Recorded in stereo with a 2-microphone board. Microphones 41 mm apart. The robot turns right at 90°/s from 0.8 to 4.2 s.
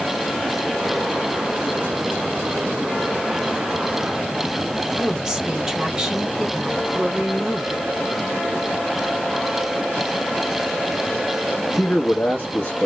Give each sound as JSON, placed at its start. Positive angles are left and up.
{"t": 4.9, "sound": "a woman speaking", "side_deg": -15, "distance_m": 1.0}
{"t": 11.8, "sound": "a man speaking", "side_deg": 50, "distance_m": 0.8}